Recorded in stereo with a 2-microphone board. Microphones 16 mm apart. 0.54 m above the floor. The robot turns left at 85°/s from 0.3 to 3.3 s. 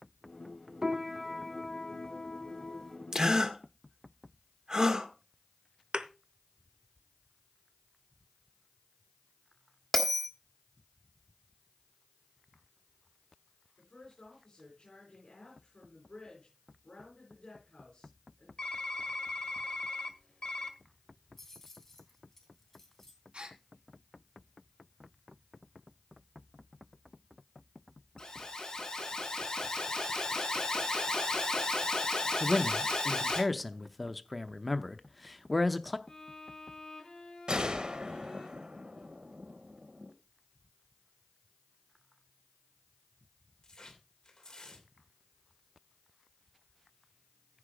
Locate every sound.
0.8 s a piano: 140° right, 0.5 m; by 3.0 s 35° left, 0.5 m
3.1 s a gasp: 40° right (ahead or behind), 1.4 m; by 5.1 s 45° right (ahead or behind), 1.4 m
5.9 s a thud: 75° right (ahead or behind), 0.8 m
9.9 s a bell: 15° left (ahead or behind), 1.4 m
13.8 s a woman speaking: 60° left (ahead or behind), 6 m
18.6 s typing on a keyboard: 65° left (ahead or behind), 1.5 m
21.4 s keys jangling: 10° left (ahead or behind), 3.5 m
23.3 s a gasp: 80° right, 1.2 m
28.2 s an alarm: 45° left (ahead or behind), 6.5 m
32.4 s a man speaking: centre (ahead or behind), 0.7 m
36.1 s a violin: 40° left (ahead or behind), 5 m
37.5 s a gunshot: 60° right (ahead or behind), 0.8 m
43.6 s tearing paper: 40° left (ahead or behind), 2.5 m